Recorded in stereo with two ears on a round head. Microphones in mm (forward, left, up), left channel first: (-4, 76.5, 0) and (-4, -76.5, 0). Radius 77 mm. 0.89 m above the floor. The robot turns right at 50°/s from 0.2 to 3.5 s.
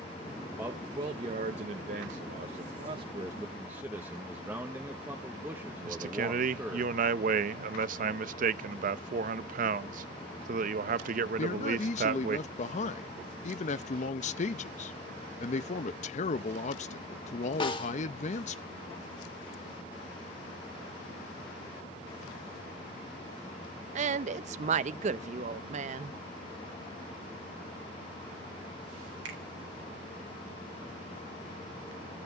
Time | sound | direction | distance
0.5 | a man speaking | 165° right | 0.9 m
5.8 | a man speaking | 50° right (ahead or behind) | 0.6 m
11.4 | a man speaking | 40° left (ahead or behind) | 0.6 m
17.6 | a snare drum | 30° left (ahead or behind) | 1.1 m
23.9 | a woman speaking | 40° right (ahead or behind) | 0.5 m
29.2 | a finger snap | 80° right | 3.5 m